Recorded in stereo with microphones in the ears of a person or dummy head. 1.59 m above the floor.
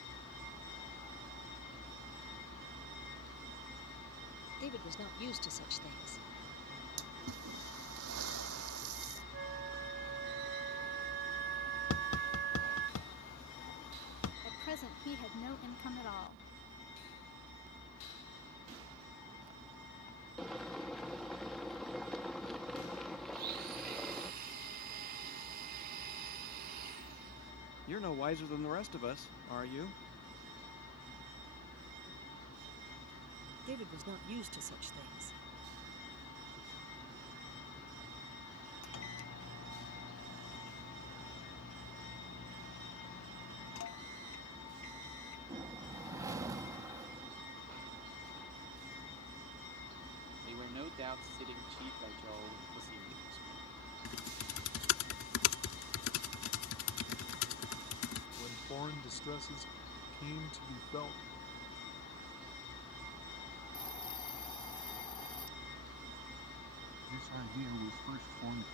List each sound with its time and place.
4.6 s a woman speaking: 55° left (ahead or behind)
7.0 s a splash: 85° right
9.3 s a flute: 55° right (ahead or behind)
11.9 s tapping: 75° left (ahead or behind)
14.4 s a woman speaking: 50° left (ahead or behind)
20.4 s boiling: centre (ahead or behind)
23.3 s a blender: 50° right (ahead or behind)
27.9 s a man speaking: 40° left (ahead or behind)
33.7 s a woman speaking: 45° right (ahead or behind)
38.8 s a microwave: 75° left (ahead or behind)
45.5 s a whoosh: 15° right (ahead or behind)
50.5 s a man speaking: 30° right (ahead or behind)
54.0 s typing on a keyboard: 85° left
58.4 s a man speaking: 30° left (ahead or behind)
63.7 s a hiss: 25° left (ahead or behind)
67.1 s a man speaking: 60° right (ahead or behind)